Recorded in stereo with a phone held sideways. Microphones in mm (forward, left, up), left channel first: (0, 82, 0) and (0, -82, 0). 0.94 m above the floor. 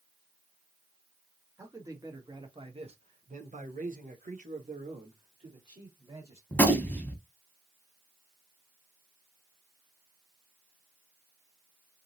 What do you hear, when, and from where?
1.6 s a man speaking: 15° right (ahead or behind), 1.2 m; by 6.4 s 35° right (ahead or behind), 1.7 m
6.5 s a gunshot: 10° left (ahead or behind), 0.9 m